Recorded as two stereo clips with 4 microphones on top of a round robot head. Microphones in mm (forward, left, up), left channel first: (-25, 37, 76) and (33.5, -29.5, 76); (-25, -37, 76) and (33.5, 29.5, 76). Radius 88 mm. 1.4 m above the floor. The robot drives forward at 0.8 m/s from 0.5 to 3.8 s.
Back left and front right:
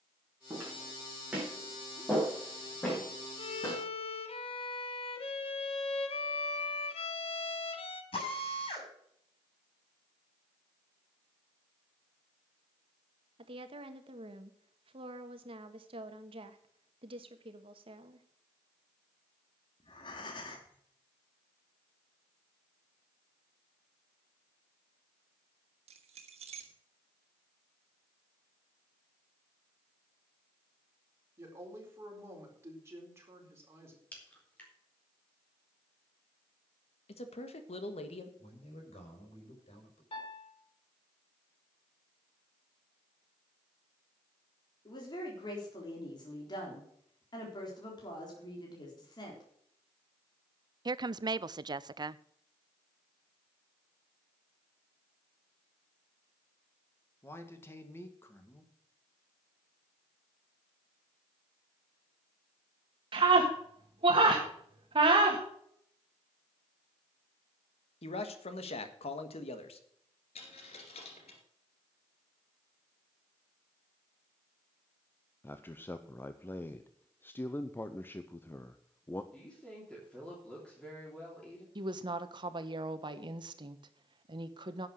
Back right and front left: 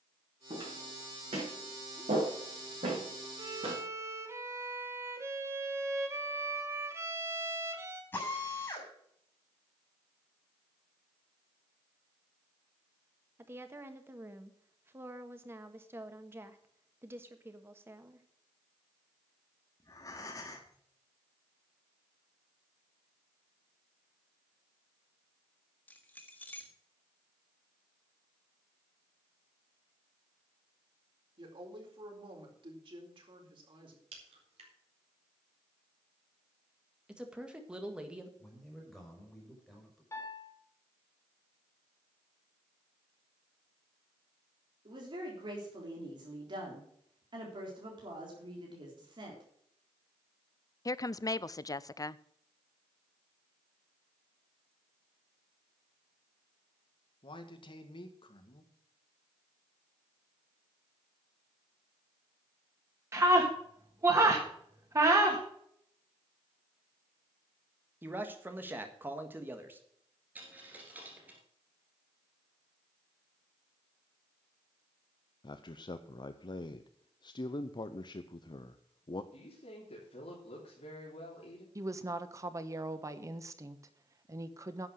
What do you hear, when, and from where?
0.5 s footsteps: 15° left, 6.5 m; by 3.8 s 70° left, 6 m
3.4 s a violin: 95° left, 1.2 m; by 8.0 s 110° left, 1.3 m
8.1 s a drill: 160° left, 7.5 m
13.4 s a woman speaking: 20° right, 1.4 m
19.8 s breathing: 170° left, 1.7 m
25.9 s keys jangling: 60° right, 1.6 m
31.4 s a woman speaking: 15° left, 4.5 m
34.1 s a crack: 55° left, 4 m
37.1 s a man speaking: 130° left, 1.8 m
38.4 s a man speaking: 140° left, 6 m
40.1 s a piano: 165° left, 3.5 m
44.9 s a woman speaking: 85° left, 4 m
50.9 s a woman speaking: 85° right, 0.6 m
57.2 s a man speaking: 165° right, 1.9 m
63.1 s a scream: 10° right, 1.6 m
68.0 s a man speaking: 120° left, 1.5 m
70.3 s a dropped coin: 120° left, 1.8 m
75.4 s a man speaking: 160° right, 0.7 m
79.3 s a woman speaking: 150° right, 3.5 m
81.8 s a woman speaking: 10° right, 1.2 m